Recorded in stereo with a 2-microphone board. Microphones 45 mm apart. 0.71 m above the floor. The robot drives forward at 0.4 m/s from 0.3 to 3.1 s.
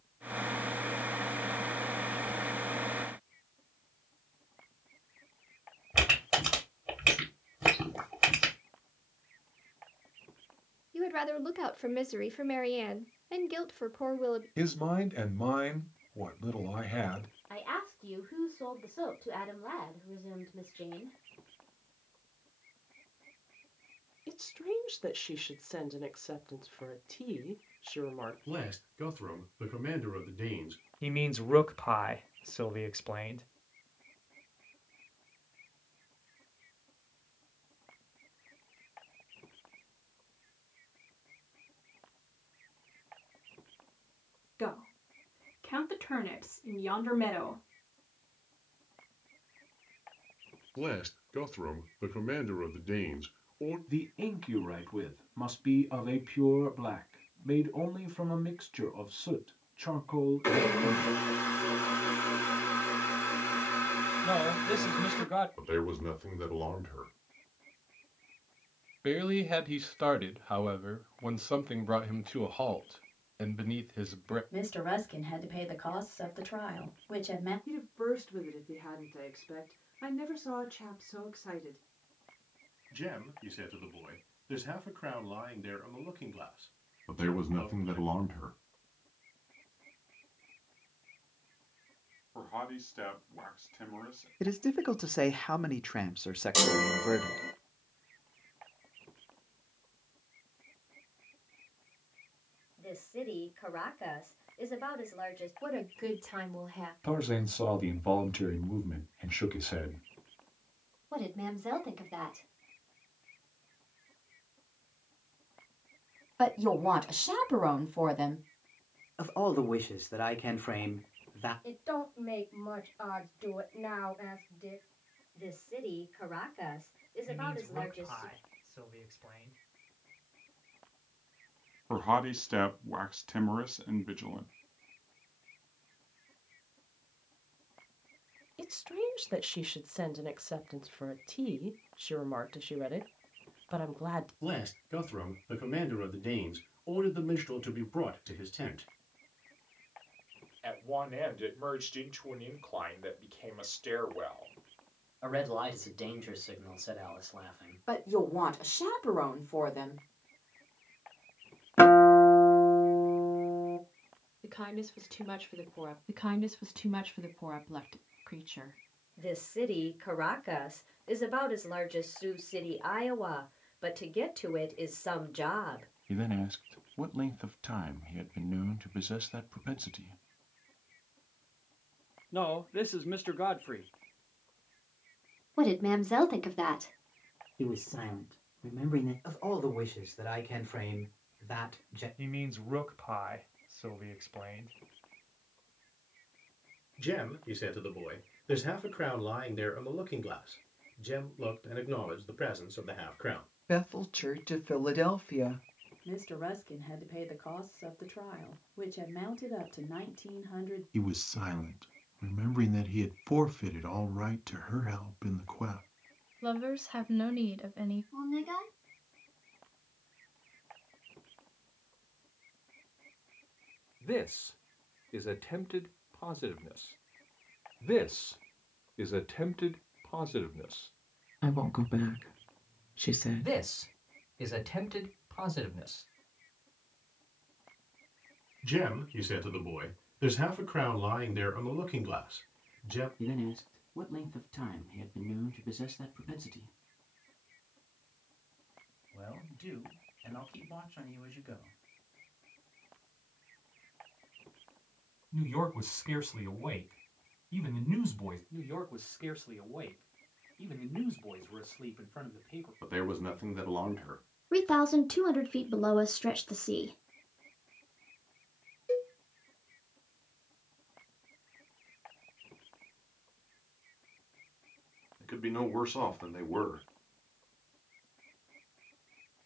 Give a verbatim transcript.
You would rather look out for misery for Marianne, and guilt for poor Willoughby. His mind and mine, what little I had. I asked you who sold the soap to Adam Ladd, resumed Miss Jane. It's strange that she should send an acceptance for a tea, she remarked. Last, Guthrum, the commander of the Danes. He means rook pie, Sylvie explained. Go. Count the turnips in yonder meadow. Last, Guthrum, the commander of the Danes, or... The ink you write with must be of a pure black, made only from a mixture of soot, charcoal, and... No, this is Mister God. But there was nothing that alarmed her. Barely had he started, however, when something brought him to a halt. And beneath his breath, Mister Ruskin had to pay the costs of the trial, which had meant... He'd have burst with it if he hadn't, I expect. I never saw a chap so excited. Jem, he said to the boy, there's half a crown lying there on the looking-glass. But there was nothing that alarmed her. Her haughty step waxed timorous. It is difficult to say how many tramps are sexually inverted. This city, Caracas, is about as large as... What a good time we'll have. Tarzan saw the involuntary movement and shook his head. What did Mamselle think of that? But you'll want a chaperone for them. Of all the wishes that I can frame, that... It don't make much odds do it now, asked Dick. This city, Caracas, is he about as large as... High, Sylvie explained. Her haughty step waxed timorous and vigilant. It's strange that she should send an acceptance for a tea, she remarked as she read it. But I'm glad... Last, Guthrum, the commander of the Danes, ordered the minstrel to be brought to his tent. At one end, it merged into an incline that became a stairwell. A red light is a danger signal, said Alice, laughing. But you'll want a chaperone for them. The kindness was too much for the poor up. The kindness was too much for the poor upleft creature. This city, Caracas, is about as large as Sioux City, Iowa, but to get to it is some job. He then asked what length of time he had been known to possess that propensity. No, this is Mister Godfrey. What did Mamselle think of that? He was silent, remembering that of all the wishes that I can frame, that... He means rook pie, Sylvie explained. Jem, he said to the boy, there's half a crown lying there on the looking-glass. Jem looked and acknowledged the presence of the half-crown. Bethel Church of Philadelphia. Mister Ruskin had to pay the costs of the trial, which had mounted up to nineteen hundred... He was silent, remembering that he had forfeited all right to her help in the quest. Lovers have no need of any... Omega? This is attempted positiveness. This is attempted positiveness. I won't go back, she said. This is attempted positiveness. Jem, he said to the boy, there's half a crown lying there on the looking-glass. Jem... He then asked what length of time he had been known to possess that propensity. Well, do, and I'll keep watch on you as you go. New York was scarcely awake. Even the newsboys... New York was scarcely awake. Even the newsboys were asleep in front of the paper. But there was nothing that alarmed her. three thousand two hundred feet below us stretched the sea. They could be no worse off than they were.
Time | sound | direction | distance
5.9 | a pop | 15° right (ahead or behind) | 2.0 m
10.9 | a woman speaking | 5° left (ahead or behind) | 0.5 m
14.6 | a man speaking | 20° left (ahead or behind) | 0.7 m
17.5 | a woman speaking | 35° left (ahead or behind) | 1.1 m
24.3 | a woman speaking | 10° left (ahead or behind) | 0.8 m
28.5 | a man speaking | 30° right (ahead or behind) | 1.9 m
31.0 | a man speaking | 15° left (ahead or behind) | 0.5 m
44.6 | a woman speaking | 55° left (ahead or behind) | 1.0 m
50.8 | a man speaking | 10° left (ahead or behind) | 0.7 m
53.9 | a man speaking | 20° right (ahead or behind) | 1.2 m
60.4 | a blender | 75° left (ahead or behind) | 1.5 m
64.2 | a man speaking | 15° left (ahead or behind) | 0.7 m
65.6 | a man speaking | 5° right (ahead or behind) | 2 m
69.0 | a man speaking | 20° right (ahead or behind) | 0.6 m
74.5 | a woman speaking | 50° left (ahead or behind) | 2 m
77.7 | a woman speaking | 35° left (ahead or behind) | 2 m
82.9 | a man speaking | 30° right (ahead or behind) | 1.5 m
87.1 | a man speaking | 15° left (ahead or behind) | 0.8 m
92.3 | a man speaking | 45° left (ahead or behind) | 2 m
94.4 | a man speaking | 20° left (ahead or behind) | 0.5 m
96.5 | a chime | 5° left (ahead or behind) | 0.6 m
102.8 | a woman speaking | 50° left (ahead or behind) | 1.3 m
105.6 | a woman speaking | 5° right (ahead or behind) | 1.8 m
107.0 | a man speaking | 20° left (ahead or behind) | 1.1 m
111.1 | a woman speaking | 25° right (ahead or behind) | 1.5 m
116.4 | a woman speaking | 20° right (ahead or behind) | 1.1 m
119.2 | a man speaking | 45° left (ahead or behind) | 0.8 m
121.6 | a woman speaking | 60° left (ahead or behind) | 2.5 m
125.3 | a woman speaking | 20° left (ahead or behind) | 1.7 m
127.3 | a man speaking | centre (ahead or behind) | 2.5 m
131.9 | a man speaking | 20° right (ahead or behind) | 0.7 m
138.6 | a woman speaking | 20° right (ahead or behind) | 0.5 m
144.4 | a man speaking | 50° left (ahead or behind) | 2.5 m
150.6 | a man speaking | 10° right (ahead or behind) | 1.8 m
155.2 | a man speaking | 20° right (ahead or behind) | 1.6 m
157.9 | a woman speaking | 60° left (ahead or behind) | 1.2 m
161.8 | a guitar | 55° left (ahead or behind) | 0.6 m
164.4 | a woman speaking | 10° left (ahead or behind) | 1.1 m
166.1 | a woman speaking | 20° right (ahead or behind) | 0.7 m
169.2 | a woman speaking | 15° left (ahead or behind) | 1.1 m
176.1 | a man speaking | 30° right (ahead or behind) | 0.5 m
182.3 | a man speaking | 45° left (ahead or behind) | 0.6 m
185.6 | a woman speaking | 20° left (ahead or behind) | 1.0 m
187.6 | a man speaking | 50° left (ahead or behind) | 0.7 m
189.2 | a man speaking | 50° left (ahead or behind) | 1.8 m
192.2 | a man speaking | 25° right (ahead or behind) | 0.8 m
197.0 | a man speaking | 30° left (ahead or behind) | 2.5 m
203.7 | a woman speaking | 35° left (ahead or behind) | 0.8 m
206.1 | a woman speaking | 65° left (ahead or behind) | 1.2 m
210.9 | a man speaking | 5° right (ahead or behind) | 0.7 m
216.4 | a woman speaking | 25° right (ahead or behind) | 0.7 m
218.1 | a woman speaking | 30° left (ahead or behind) | 1.3 m
224.0 | a man speaking | 45° left (ahead or behind) | 0.7 m
227.8 | a man speaking | 25° left (ahead or behind) | 0.6 m
231.4 | a woman speaking | 30° left (ahead or behind) | 0.6 m
233.4 | a man speaking | 5° left (ahead or behind) | 2.5 m
238.6 | a man speaking | 30° right (ahead or behind) | 1.9 m
243.2 | a man speaking | 25° left (ahead or behind) | 1.2 m
249.1 | a man speaking | 55° left (ahead or behind) | 2.5 m
255.3 | a man speaking | 65° left (ahead or behind) | 3 m
258.5 | a man speaking | 30° left (ahead or behind) | 1.8 m
262.8 | a man speaking | 30° right (ahead or behind) | 1.5 m
264.5 | a woman speaking | 20° left (ahead or behind) | 1.0 m
268.9 | a cowbell | 40° left (ahead or behind) | 1.6 m
275.2 | a man speaking | 40° left (ahead or behind) | 2 m